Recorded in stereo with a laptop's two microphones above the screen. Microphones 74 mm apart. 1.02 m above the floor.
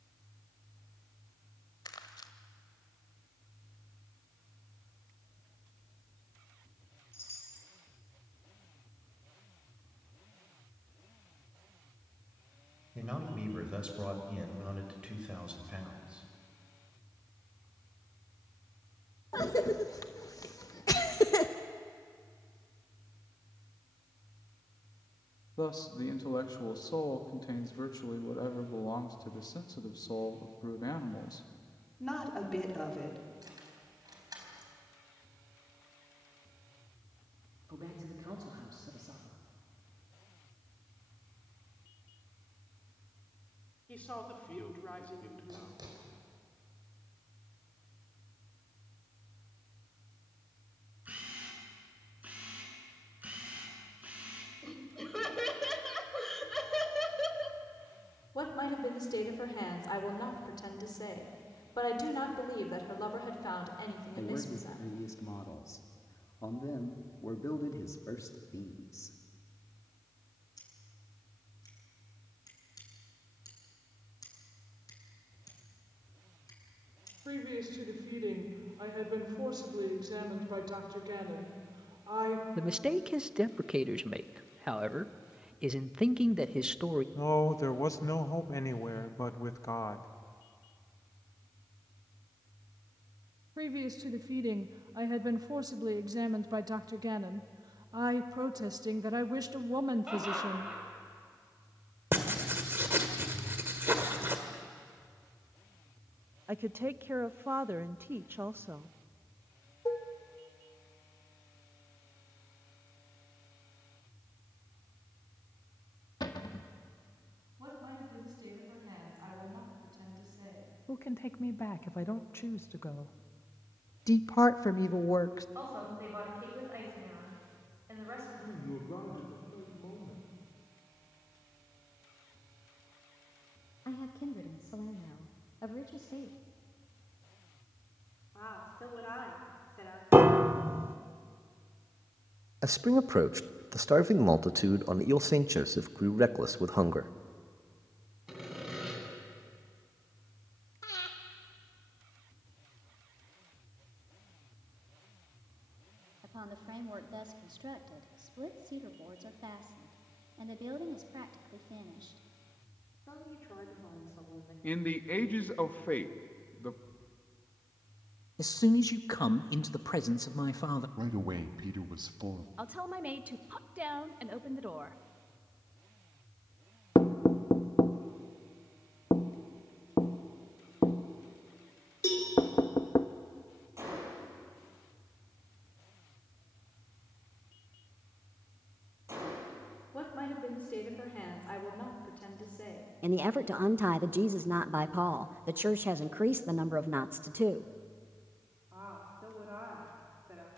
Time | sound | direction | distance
1.9 | crumpling | 75° left (ahead or behind) | 1.7 m
7.1 | a chime | 35° left (ahead or behind) | 2.5 m
12.9 | a man speaking | 15° right (ahead or behind) | 5.5 m
19.3 | a cough | 55° left (ahead or behind) | 0.7 m
25.6 | a man speaking | 65° left (ahead or behind) | 1.7 m
32.0 | a woman speaking | 10° left (ahead or behind) | 3 m
33.4 | keys jangling | 65° right (ahead or behind) | 4.5 m
37.7 | a man speaking | 65° right (ahead or behind) | 2.5 m
43.9 | a woman speaking | 20° left (ahead or behind) | 2.5 m
45.5 | writing | 75° right (ahead or behind) | 5.5 m
51.0 | a camera shutter | 25° right (ahead or behind) | 8 m
54.6 | laughter | 5° left (ahead or behind) | 4.5 m
58.4 | a woman speaking | 70° left (ahead or behind) | 3 m
64.2 | a man speaking | 45° left (ahead or behind) | 2.5 m
70.6 | scissors | 55° left (ahead or behind) | 8.5 m
77.2 | a woman speaking | 80° right | 3.5 m
82.5 | a man speaking | 15° right (ahead or behind) | 1.0 m
87.2 | a man speaking | 50° left (ahead or behind) | 1.4 m
93.6 | a woman speaking | 60° right (ahead or behind) | 1.2 m
100.1 | laughter | 15° right (ahead or behind) | 6 m
102.1 | writing | 30° right (ahead or behind) | 1.7 m
106.5 | a woman speaking | 35° right (ahead or behind) | 0.7 m
109.8 | dishes clattering | 50° left (ahead or behind) | 2 m
116.2 | a cupboard door | 70° left (ahead or behind) | 1.8 m
117.6 | a woman speaking | 70° right (ahead or behind) | 8 m
120.9 | a woman speaking | 35° left (ahead or behind) | 0.8 m
124.1 | a woman speaking | 50° left (ahead or behind) | 1.0 m
125.5 | a woman speaking | 35° right (ahead or behind) | 6 m
128.4 | a man speaking | 80° left | 3.5 m
133.8 | a woman speaking | 55° left (ahead or behind) | 1.5 m
138.3 | a woman speaking | 40° left (ahead or behind) | 2 m
140.1 | a piano | 35° right (ahead or behind) | 0.9 m
142.6 | a man speaking | 45° right (ahead or behind) | 0.5 m
148.3 | sawing | 10° right (ahead or behind) | 9.5 m
150.8 | breathing | 50° left (ahead or behind) | 2.5 m
156.2 | a woman speaking | 80° right | 1.6 m
163.1 | a woman speaking | 45° left (ahead or behind) | 3.5 m
164.6 | a man speaking | 20° left (ahead or behind) | 1.4 m
166.8 | writing | 40° right (ahead or behind) | 8 m
168.4 | a man speaking | 55° left (ahead or behind) | 1.0 m
171.0 | a man speaking | 75° right (ahead or behind) | 1.1 m
172.6 | a woman speaking | 20° right (ahead or behind) | 1.3 m
176.9 | knocking | 55° left (ahead or behind) | 1.0 m
182.0 | a cowbell | 45° left (ahead or behind) | 3 m
183.8 | a gunshot | 40° right (ahead or behind) | 7 m
189.9 | a woman speaking | 20° left (ahead or behind) | 3 m
193.0 | a woman speaking | 30° right (ahead or behind) | 0.9 m
198.7 | a woman speaking | 35° right (ahead or behind) | 3 m